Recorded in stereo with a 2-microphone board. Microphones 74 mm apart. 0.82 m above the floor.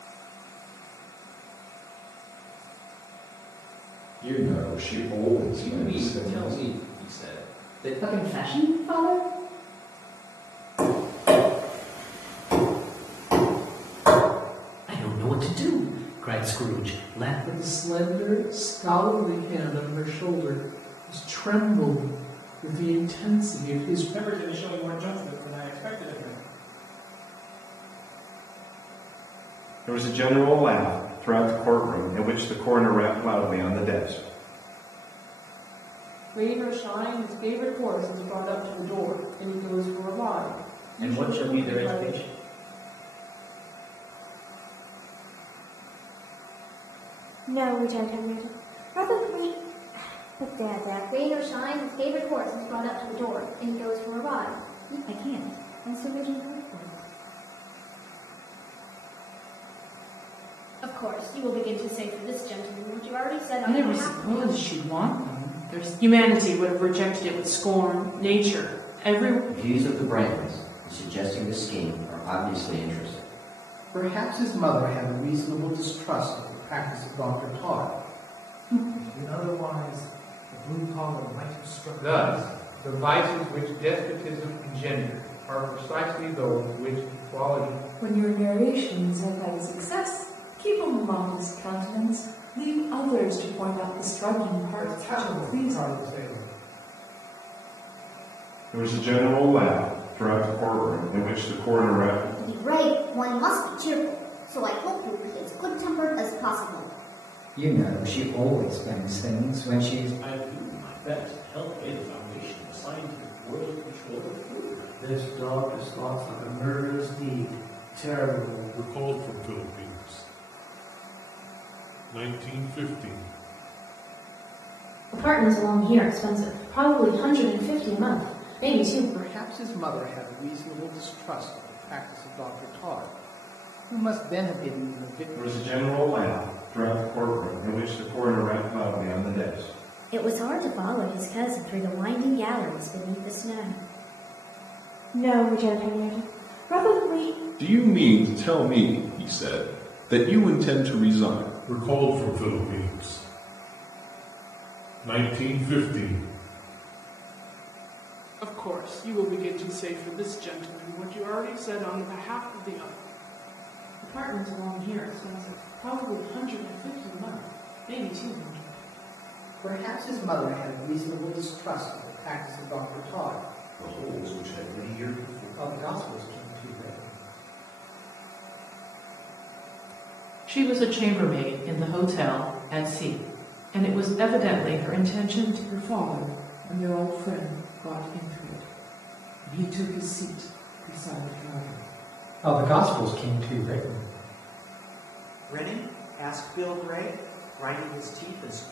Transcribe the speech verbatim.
You know, she always you makes sense. Tell me, he said. That fucking fashion, Father? I don't know what to do, cried Scrooge. Lapham's slender, scholarly hand on her shoulder was trembled with the intensity of his... Pemberton is showing more judgment than I expected of him. There was a general laugh throughout the courtroom, in which the coroner rapped loudly on the desk. Raver Shine, his favorite horse, is brought up to the door, and he goes for a ride. And what shall be their education? No, gentlemen. Probably... But there, there. Raver Shine, his favorite horse, is brought up to the door, and he goes for a ride. I can't. I'm so rich and hopeful. Of course, you will begin to say for this gentleman what you already said on I never supposed she'd want them. There's humanity would have rejected it with scorn. Nature. Every... The views of the Brightons in suggesting this scheme are obviously interesting. Perhaps his mother had a reasonable distrust of the practice of Doctor Todd. And otherwise, the blue collar might have struck. Thus, the vices which despotism engenders are precisely those which equality... When your narrations have had a success, keep a modest countenance. Leave others to point out the striking parts which please our favor. There was a general laugh throughout the courtroom, in which the coroner rapped. To be brave, one must be cheerful, so I hope you will be as good-tempered as possible. You know, she always brings things when she's... I do my best to help lay the foundation of scientific world control of food. This dog is thought like a murderous deed. Terrible. Recalled from Philippines. nineteen fifteen. Apartments along here are expensive. Probably one hundred fifty a month. Maybe two. Perhaps his mother had a reasonable distrust of the practice of Doctor Todd, who must then have been the victim. There was a general laugh throughout the courtroom, in which the coroner rapped loudly on the desk. It was hard to follow his cousin through the winding galleries beneath the snow. No, gentlemen. Probably... Do you mean to tell me, he said, that you intend to resign? Recalled from Philippines. nineteen fifteen. Of course, you will begin to say for this gentleman what you already said on behalf of the other. Apartments along here are expensive. Probably one hundred fifty a month. Maybe two hundred. Perhaps his mother had a reasonable distrust of the practice of Doctor Todd. The holes which had many years before the Gospels came to them. She was a chambermaid in the hotel at sea, and it was evidently her intention to her father and their old friend got into it. And he took his seat beside her. How the Gospels came to be written. Brennan asked Bill Gray, grinding his teeth and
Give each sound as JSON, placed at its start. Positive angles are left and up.
{"t": 4.2, "sound": "a man speaking", "side_deg": 70, "distance_m": 1.8}
{"t": 5.5, "sound": "a man speaking", "side_deg": -20, "distance_m": 1.2}
{"t": 8.0, "sound": "a woman speaking", "side_deg": -30, "distance_m": 1.0}
{"t": 10.8, "sound": "tapping", "side_deg": -55, "distance_m": 2.5}
{"t": 14.9, "sound": "a man speaking", "side_deg": 5, "distance_m": 0.9}
{"t": 17.5, "sound": "a woman speaking", "side_deg": -55, "distance_m": 1.5}
{"t": 24.1, "sound": "a man speaking", "side_deg": -50, "distance_m": 1.2}
{"t": 29.9, "sound": "a man speaking", "side_deg": 25, "distance_m": 0.8}
{"t": 36.4, "sound": "a woman speaking", "side_deg": -55, "distance_m": 1.0}
{"t": 41.0, "sound": "a man speaking", "side_deg": -40, "distance_m": 0.7}
{"t": 47.5, "sound": "a woman speaking", "side_deg": -45, "distance_m": 0.5}
{"t": 51.1, "sound": "a woman speaking", "side_deg": -70, "distance_m": 1.3}
{"t": 55.1, "sound": "a woman speaking", "side_deg": -30, "distance_m": 0.5}
{"t": 60.8, "sound": "a woman speaking", "side_deg": 15, "distance_m": 0.7}
{"t": 63.7, "sound": "a woman speaking", "side_deg": 15, "distance_m": 0.6}
{"t": 66.0, "sound": "a woman speaking", "side_deg": -20, "distance_m": 0.7}
{"t": 69.5, "sound": "a man speaking", "side_deg": -10, "distance_m": 1.5}
{"t": 73.9, "sound": "a man speaking", "side_deg": -30, "distance_m": 1.2}
{"t": 78.9, "sound": "a man speaking", "side_deg": 10, "distance_m": 1.2}
{"t": 82.0, "sound": "a man speaking", "side_deg": -15, "distance_m": 0.8}
{"t": 88.0, "sound": "a woman speaking", "side_deg": 30, "distance_m": 0.9}
{"t": 94.8, "sound": "a man speaking", "side_deg": -65, "distance_m": 2.0}
{"t": 98.7, "sound": "a man speaking", "side_deg": -45, "distance_m": 0.9}
{"t": 102.4, "sound": "a woman speaking", "side_deg": 55, "distance_m": 0.8}
{"t": 107.6, "sound": "a man speaking", "side_deg": -40, "distance_m": 1.3}
{"t": 110.2, "sound": "a man speaking", "side_deg": 25, "distance_m": 1.9}
{"t": 115.0, "sound": "a man speaking", "side_deg": 45, "distance_m": 1.3}
{"t": 118.7, "sound": "a man speaking", "side_deg": 5, "distance_m": 0.7}
{"t": 125.1, "sound": "a woman speaking", "side_deg": 50, "distance_m": 2.5}
{"t": 129.1, "sound": "a man speaking", "side_deg": -15, "distance_m": 0.5}
{"t": 135.3, "sound": "a man speaking", "side_deg": -35, "distance_m": 1.8}
{"t": 140.1, "sound": "a woman speaking", "side_deg": -25, "distance_m": 0.6}
{"t": 145.1, "sound": "a woman speaking", "side_deg": 30, "distance_m": 0.5}
{"t": 147.6, "sound": "a man speaking", "side_deg": -20, "distance_m": 0.6}
{"t": 151.7, "sound": "a man speaking", "side_deg": 30, "distance_m": 1.0}
{"t": 158.4, "sound": "a woman speaking", "side_deg": -5, "distance_m": 0.6}
{"t": 164.0, "sound": "a woman speaking", "side_deg": -10, "distance_m": 0.9}
{"t": 169.6, "sound": "a man speaking", "side_deg": 55, "distance_m": 1.9}
{"t": 173.8, "sound": "a man speaking", "side_deg": -55, "distance_m": 2.0}
{"t": 175.6, "sound": "a man speaking", "side_deg": -50, "distance_m": 1.2}
{"t": 180.5, "sound": "a woman speaking", "side_deg": -15, "distance_m": 0.8}
{"t": 185.7, "sound": "a woman speaking", "side_deg": -20, "distance_m": 0.6}
{"t": 192.4, "sound": "a man speaking", "side_deg": -15, "distance_m": 1.5}
{"t": 195.5, "sound": "a man speaking", "side_deg": 45, "distance_m": 0.7}